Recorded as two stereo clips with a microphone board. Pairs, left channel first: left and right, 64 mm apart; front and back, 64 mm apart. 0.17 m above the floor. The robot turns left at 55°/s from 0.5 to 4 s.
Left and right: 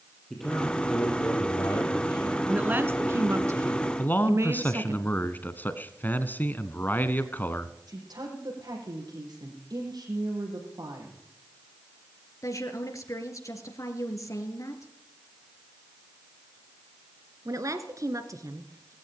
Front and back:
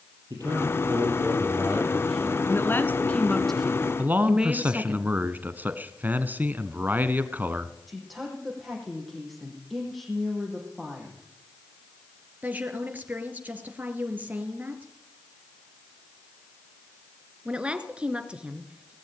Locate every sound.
0.3 s a man speaking: 175° left, 4.5 m; by 2.4 s 75° left, 4.5 m
2.5 s a woman speaking: 25° right, 2.0 m; by 5.0 s 110° right, 2.0 m
4.0 s a man speaking: 135° left, 1.5 m
7.9 s a woman speaking: 90° right, 7 m
12.4 s a woman speaking: 120° left, 2.5 m
17.4 s a woman speaking: 110° right, 2 m